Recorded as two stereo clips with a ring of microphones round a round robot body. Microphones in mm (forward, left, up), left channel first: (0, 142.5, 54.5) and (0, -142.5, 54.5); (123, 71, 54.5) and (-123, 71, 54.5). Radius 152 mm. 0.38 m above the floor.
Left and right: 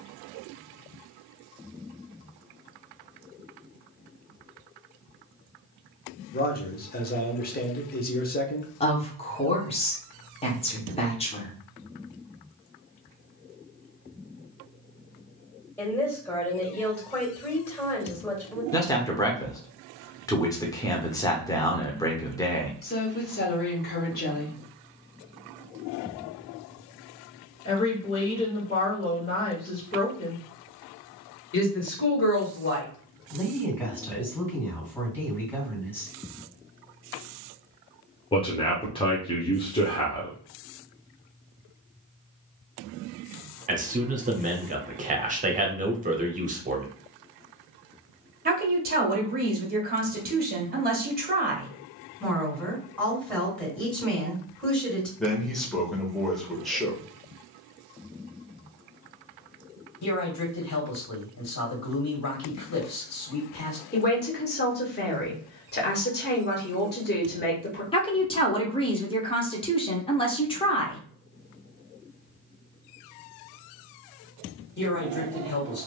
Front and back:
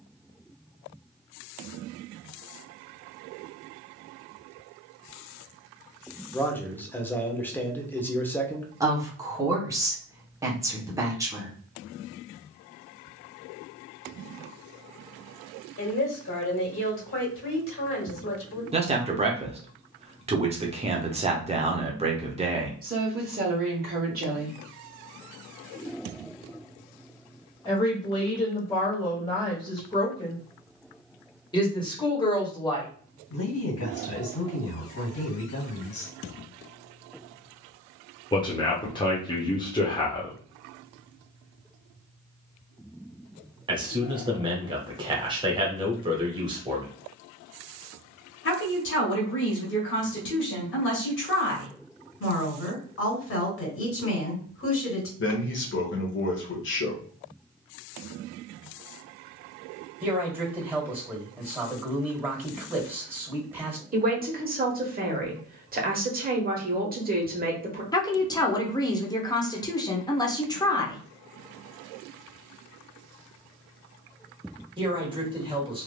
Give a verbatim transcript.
Rogers, as I understand it, is your second? Of course, answered the bachelor. In this garden, it yields quite three times as much food. Just after breakfast, to which the camp had sat down at break of day. Serve with celery and currant jelly. Every blade in the Barlow knives is broken. It is the schoolgirl's delight. Lady Augusta is looking out for a daily governess. What an appetite you used to have. As soon as the men got the cash, they had no further use for it. How can you tell what agrees with your constitution unless you try? Moreover, all felt that each man who should it. Then he spoke in a voice which showed. Here I drifted helplessly and saw the gloomy rocky cliffs sweep past. He went to consult a fairy to ascertain what he ought to do to make the... How can you tell what agrees with your constitution unless you try? Here I drifted helplessly.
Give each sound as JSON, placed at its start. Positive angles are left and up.
{"t": 6.3, "sound": "a man speaking", "azimuth_deg": 75, "distance_m": 0.9}
{"t": 8.8, "sound": "a woman speaking", "azimuth_deg": 120, "distance_m": 1.1}
{"t": 15.8, "sound": "a woman speaking", "azimuth_deg": 10, "distance_m": 2.0}
{"t": 18.7, "sound": "a man speaking", "azimuth_deg": 155, "distance_m": 0.9}
{"t": 22.8, "sound": "a woman speaking", "azimuth_deg": 140, "distance_m": 1.2}
{"t": 27.6, "sound": "a woman speaking", "azimuth_deg": 50, "distance_m": 1.5}
{"t": 31.5, "sound": "a woman speaking", "azimuth_deg": 65, "distance_m": 1.6}
{"t": 33.3, "sound": "a woman speaking", "azimuth_deg": 10, "distance_m": 2.0}
{"t": 38.3, "sound": "a man speaking", "azimuth_deg": 45, "distance_m": 0.9}
{"t": 43.7, "sound": "a man speaking", "azimuth_deg": -125, "distance_m": 0.9}
{"t": 48.5, "sound": "a woman speaking", "azimuth_deg": -35, "distance_m": 1.5}
{"t": 52.2, "sound": "a woman speaking", "azimuth_deg": 5, "distance_m": 2.5}
{"t": 55.2, "sound": "a man speaking", "azimuth_deg": 0, "distance_m": 1.1}
{"t": 60.0, "sound": "a man speaking", "azimuth_deg": 100, "distance_m": 2.0}
{"t": 63.9, "sound": "a man speaking", "azimuth_deg": 135, "distance_m": 1.4}
{"t": 67.9, "sound": "a woman speaking", "azimuth_deg": 50, "distance_m": 0.9}
{"t": 74.8, "sound": "a man speaking", "azimuth_deg": 120, "distance_m": 1.9}